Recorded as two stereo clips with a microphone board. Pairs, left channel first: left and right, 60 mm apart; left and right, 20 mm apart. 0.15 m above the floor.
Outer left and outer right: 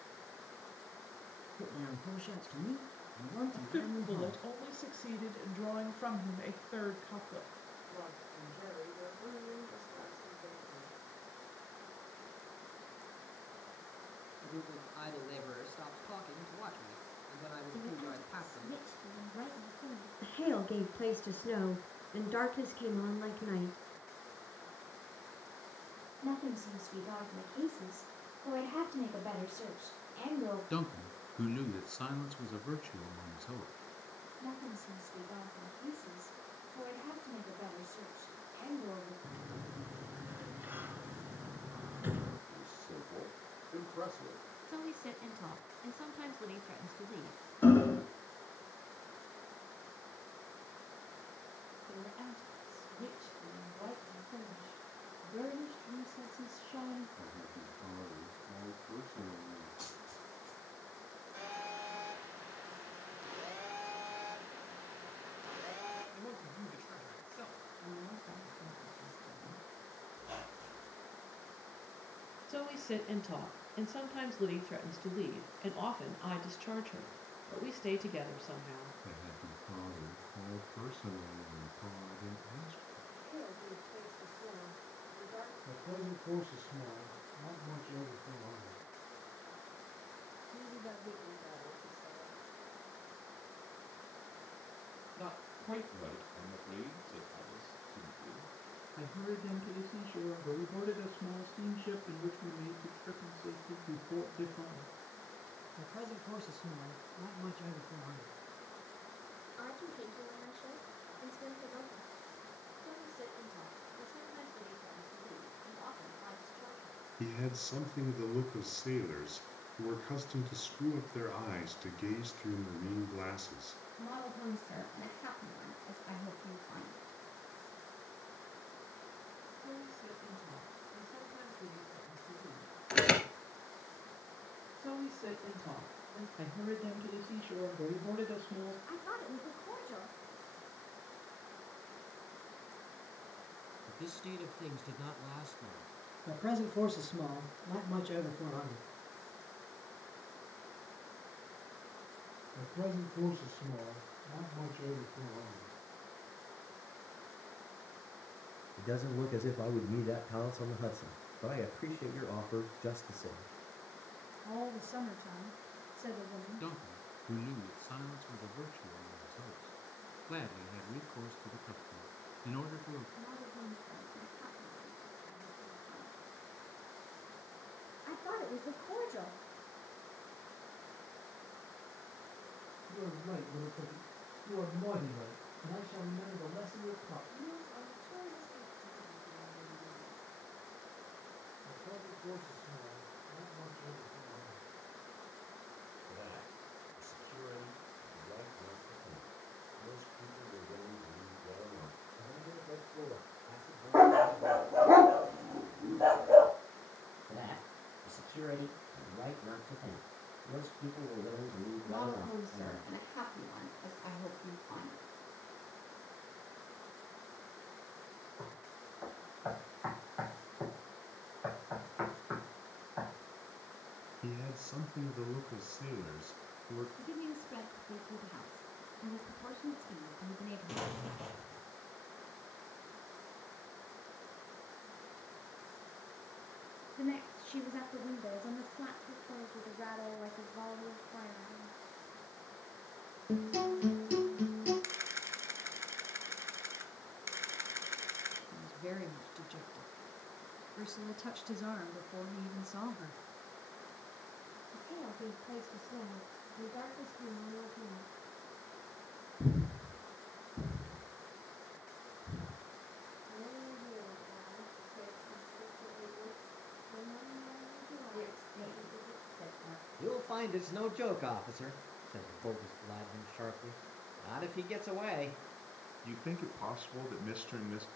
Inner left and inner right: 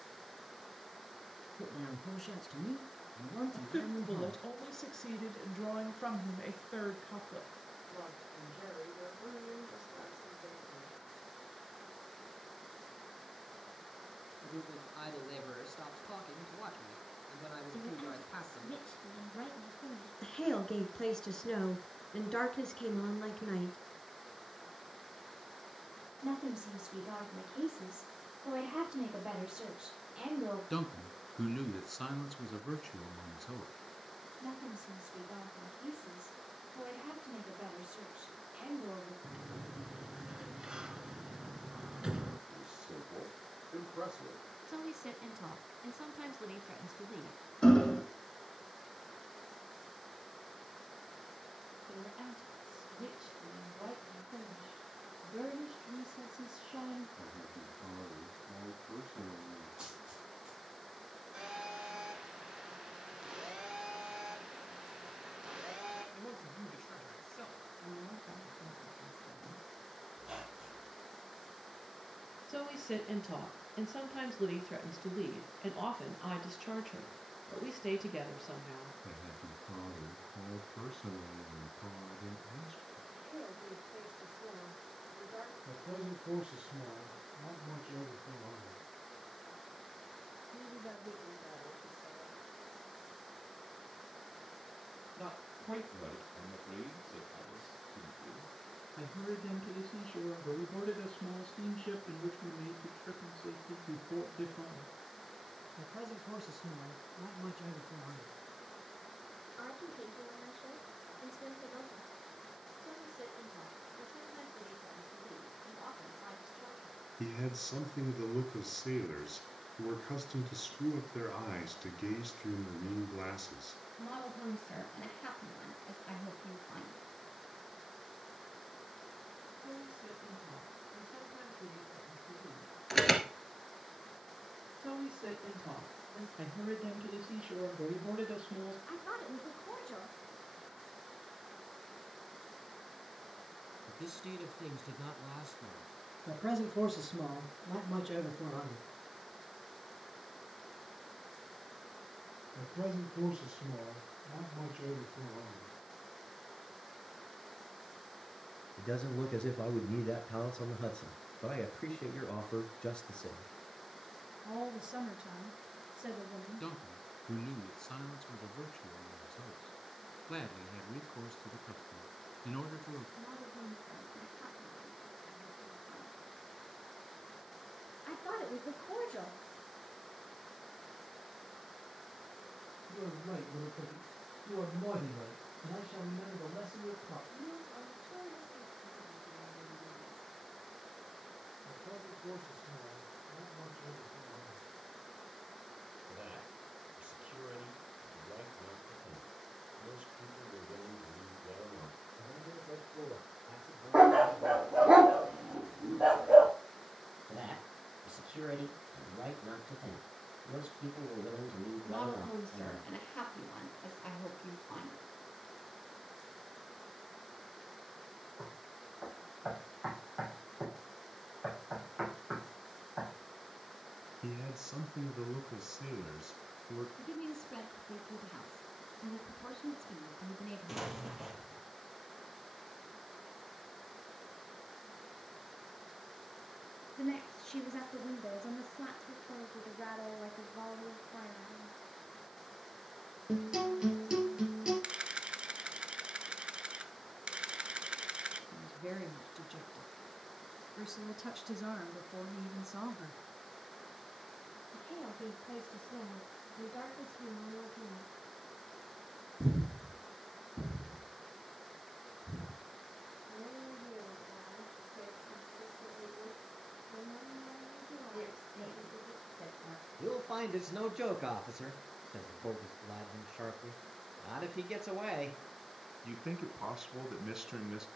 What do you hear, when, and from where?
1.6 s a man speaking: 15° left (ahead or behind), 1.5 m
3.5 s a woman speaking: 20° left (ahead or behind), 1.9 m
7.9 s a woman speaking: 45° right (ahead or behind), 6 m
14.4 s a man speaking: 20° left (ahead or behind), 1.4 m
17.7 s a woman speaking: 50° left (ahead or behind), 2.5 m
20.2 s a woman speaking: 30° left (ahead or behind), 1.5 m
26.2 s a woman speaking: 35° right (ahead or behind), 4.5 m
30.7 s a man speaking: 10° left (ahead or behind), 1.2 m
34.4 s a woman speaking: 50° right (ahead or behind), 5 m
39.2 s a sliding door: 35° right (ahead or behind), 0.7 m
42.5 s a man speaking: 30° right (ahead or behind), 8 m
44.7 s a woman speaking: 20° right (ahead or behind), 1.2 m
47.6 s hammering: 35° left (ahead or behind), 1.5 m
51.9 s a woman speaking: 25° right (ahead or behind), 5 m
57.2 s a man speaking: 55° right (ahead or behind), 8.5 m
59.8 s a dropped coin: 20° right (ahead or behind), 6.5 m
61.3 s a phone buzzing: 35° right (ahead or behind), 4.5 m
66.1 s a man speaking: 20° left (ahead or behind), 1.4 m
67.8 s a woman speaking: 65° right (ahead or behind), 5.5 m
70.2 s a squeak: 30° right (ahead or behind), 3.5 m
72.5 s a woman speaking: centre (ahead or behind), 3 m
79.0 s a man speaking: 10° left (ahead or behind), 1.4 m
83.1 s a woman speaking: 50° right (ahead or behind), 8 m
85.7 s a man speaking: 35° right (ahead or behind), 4 m
90.5 s a woman speaking: 10° right (ahead or behind), 3.5 m
95.2 s a man speaking: centre (ahead or behind), 3.5 m
99.0 s a man speaking: 35° left (ahead or behind), 1.7 m
105.8 s a man speaking: 10° right (ahead or behind), 1.3 m
109.6 s a woman speaking: 5° right (ahead or behind), 2 m
112.8 s a woman speaking: 30° right (ahead or behind), 6 m
117.2 s a man speaking: 5° left (ahead or behind), 2 m
124.0 s a woman speaking: 50° left (ahead or behind), 3.5 m
129.6 s a woman speaking: 60° right (ahead or behind), 5.5 m
132.9 s an alarm: 15° left (ahead or behind), 1.5 m
134.8 s a woman speaking: 45° right (ahead or behind), 7 m
136.4 s a man speaking: 35° right (ahead or behind), 3.5 m
138.9 s a woman speaking: 35° left (ahead or behind), 1.7 m
143.9 s a man speaking: 10° right (ahead or behind), 1.1 m
146.3 s a man speaking: centre (ahead or behind), 2 m
152.6 s a man speaking: 45° right (ahead or behind), 3 m
158.8 s a man speaking: 45° left (ahead or behind), 1.9 m
164.4 s a woman speaking: 45° right (ahead or behind), 2.5 m
166.6 s a man speaking: 30° left (ahead or behind), 1.2 m
173.2 s a woman speaking: 35° right (ahead or behind), 7 m
178.0 s a woman speaking: 50° left (ahead or behind), 2 m
182.9 s a man speaking: 30° right (ahead or behind), 4 m
187.3 s a woman speaking: 35° right (ahead or behind), 5.5 m
191.7 s a man speaking: 30° right (ahead or behind), 9 m
196.1 s a man speaking: 60° right (ahead or behind), 4 m
202.2 s a man speaking: 45° right (ahead or behind), 7 m
203.9 s a dog barking: 50° right (ahead or behind), 2 m
207.3 s a man speaking: 55° right (ahead or behind), 5.5 m
211.8 s a woman speaking: 70° left (ahead or behind), 3 m
218.4 s knocking: 25° right (ahead or behind), 4.5 m
224.2 s a man speaking: 15° right (ahead or behind), 1.4 m
227.0 s a woman speaking: 30° left (ahead or behind), 1.6 m
230.7 s an explosion: 10° right (ahead or behind), 2.5 m
237.0 s a woman speaking: 25° left (ahead or behind), 2.5 m
243.3 s a guitar: 30° right (ahead or behind), 3.5 m
244.8 s a camera shutter: 55° right (ahead or behind), 0.7 m
248.5 s a woman speaking: 10° right (ahead or behind), 1.2 m
254.7 s a woman speaking: 70° left (ahead or behind), 3 m
259.4 s breathing: 25° right (ahead or behind), 2.5 m
263.3 s a woman speaking: 45° right (ahead or behind), 6 m
268.1 s a woman speaking: 35° right (ahead or behind), 6 m
270.0 s a man speaking: 20° right (ahead or behind), 2 m
276.0 s a man speaking: 25° right (ahead or behind), 1.4 m